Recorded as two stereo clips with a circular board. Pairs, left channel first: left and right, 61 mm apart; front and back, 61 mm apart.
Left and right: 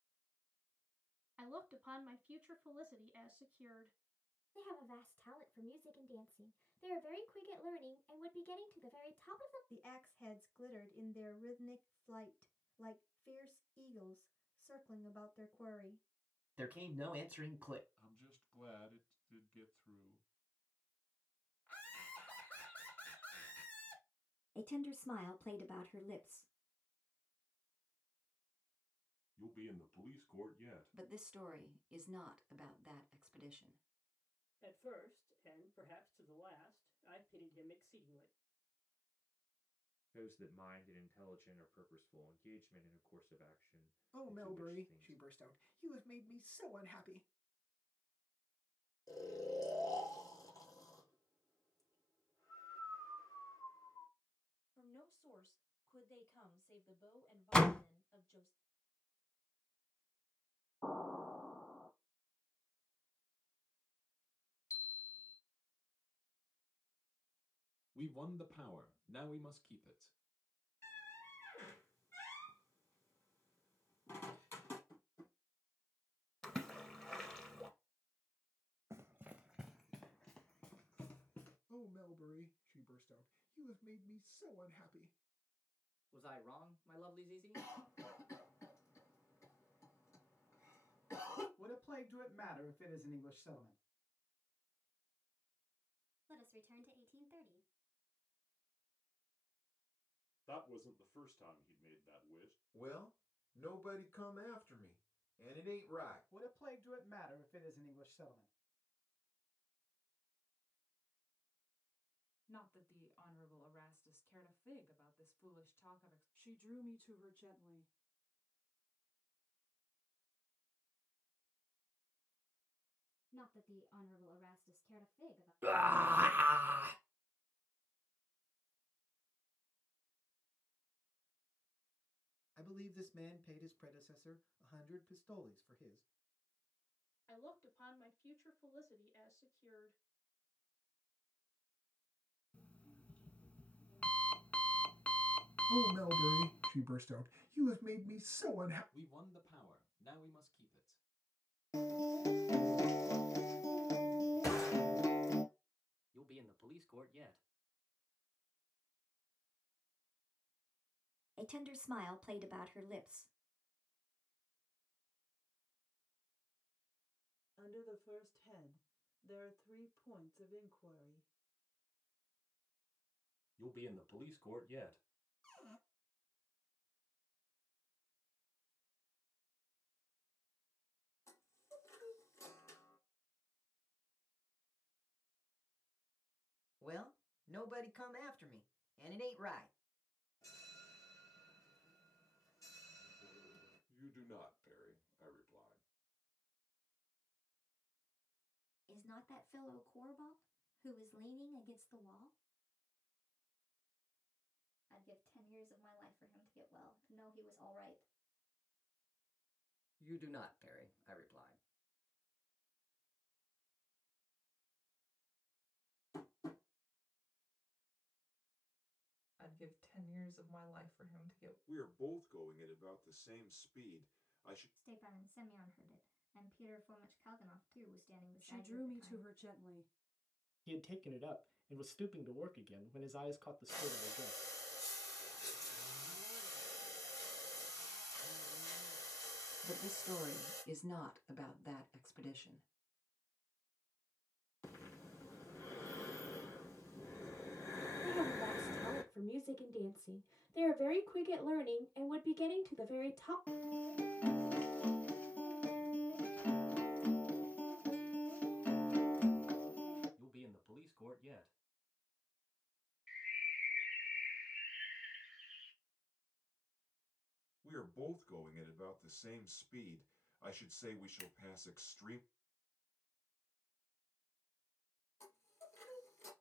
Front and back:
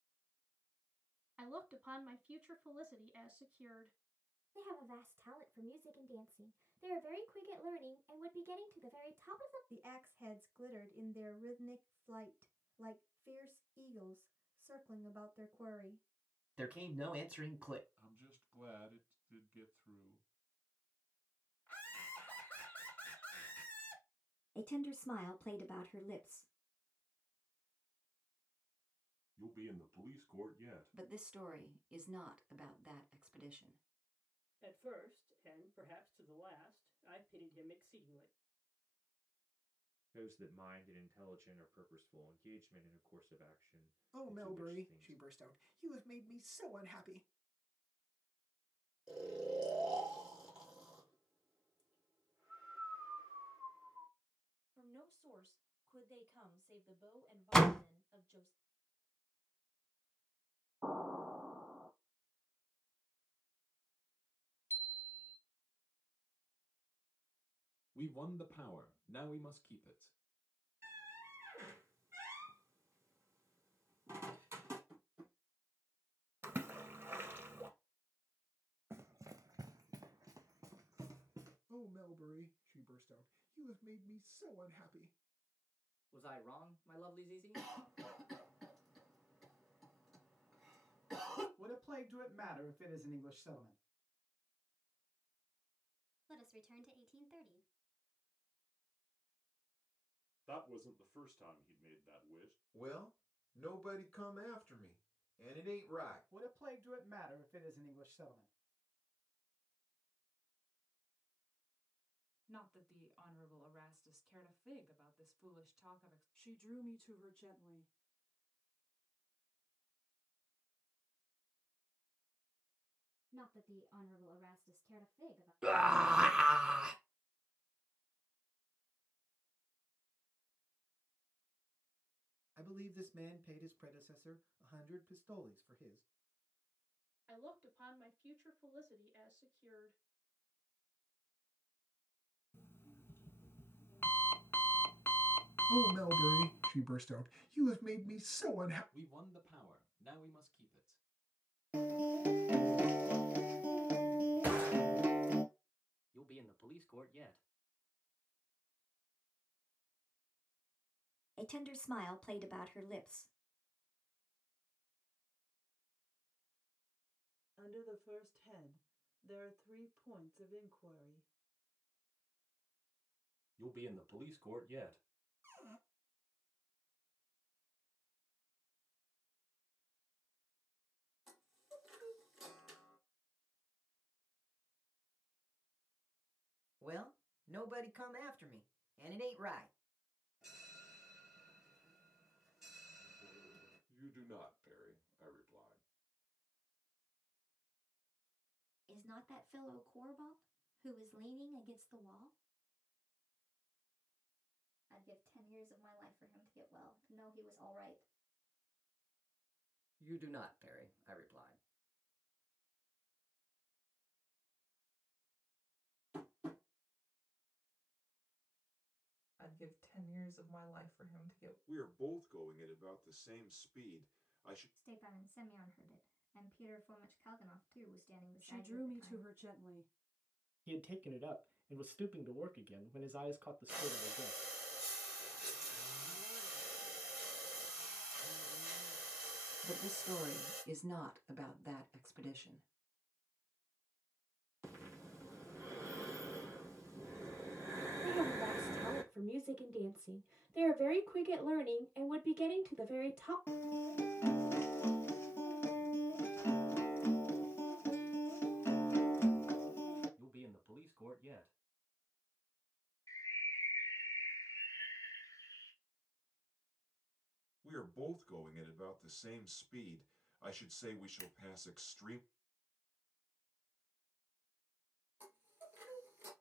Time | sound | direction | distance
1.4 | a woman speaking | 130° right | 1.4 m
4.5 | a woman speaking | 140° left | 2 m
9.7 | a woman speaking | 140° left | 1.4 m
16.6 | a man speaking | 120° right | 1.4 m
18.0 | a man speaking | 140° left | 1.7 m
21.7 | laughter | 45° left | 2.0 m
24.6 | a woman speaking | 50° left | 1.2 m
29.4 | a man speaking | 135° left | 2.5 m
30.9 | a woman speaking | 140° right | 1.0 m
34.6 | a man speaking | 115° left | 3.5 m
40.1 | a man speaking | 140° left | 2.5 m
44.1 | a man speaking | 100° left | 1.3 m
49.1 | snoring | 110° left | 2.5 m
54.8 | a woman speaking | 125° left | 3 m
57.5 | a door slam | 55° left | 0.7 m
60.8 | an explosion | 130° left | 3.5 m
64.7 | a chime | 50° left | 0.7 m
68.0 | a man speaking | 15° left | 1.1 m
70.8 | a squeak | 135° left | 3 m
74.9 | tapping | 115° left | 3.5 m
76.4 | a splash | 165° left | 1.0 m
78.9 | running footsteps | 130° right | 0.6 m
81.7 | a man speaking | 140° left | 2.5 m
86.1 | a man speaking | 35° left | 1.6 m
87.5 | a cough | 85° left | 2.5 m
91.6 | a man speaking | 100° left | 1.7 m
96.3 | a woman speaking | 100° right | 1.1 m
100.5 | a man speaking | 115° left | 3 m
102.7 | a man speaking | 65° left | 1.9 m
106.3 | a man speaking | 130° left | 3 m
112.5 | a woman speaking | 100° left | 1.6 m
116.3 | a woman speaking | 55° left | 1.7 m
123.3 | a woman speaking | 135° left | 3 m
125.6 | a scream | 110° right | 1.3 m
132.6 | a man speaking | 140° left | 1.4 m
137.3 | a woman speaking | 120° left | 3 m
142.5 | an alarm clock | 30° left | 0.6 m
145.7 | a man speaking | 90° right | 1.4 m
148.9 | a man speaking | 105° left | 3 m
151.7 | a guitar | 120° left | 1.2 m
154.4 | a gunshot | 120° left | 1.7 m
156.1 | a man speaking | 15° right | 1.0 m
161.4 | a woman speaking | 45° right | 1.0 m
167.6 | a woman speaking | 110° left | 3 m
173.6 | a man speaking | 130° left | 3 m
175.4 | a cupboard door | 150° left | 2 m
181.3 | a chime | 95° left | 1.6 m
186.8 | a man speaking | 140° left | 1.3 m
190.4 | a bell | 105° left | 3 m
193.9 | a man speaking | 115° left | 3 m
198.9 | a woman speaking | 110° left | 1.9 m
204.9 | a woman speaking | 130° left | 3.5 m
210.0 | a man speaking | 130° left | 1.5 m
216.1 | tapping | 110° left | 2 m
219.4 | a woman speaking | 30° left | 1.8 m
221.7 | a man speaking | 110° left | 2 m
224.8 | a woman speaking | 45° left | 2 m
228.4 | a woman speaking | 130° left | 2.5 m
230.7 | a man speaking | 175° left | 1.2 m
233.7 | breathing | 110° left | 3 m
239.6 | a woman speaking | 130° left | 2.5 m
244.6 | breathing | 130° left | 3.5 m
248.0 | a woman speaking | 115° left | 3.5 m
253.5 | a guitar | 35° left | 1.3 m
260.2 | a man speaking | straight behind | 1.2 m
263.1 | a bird | straight ahead | 1.1 m
267.6 | a man speaking | 80° left | 2 m
271.2 | scissors | 5° left | 1.3 m
275.2 | a chime | 125° left | 1.9 m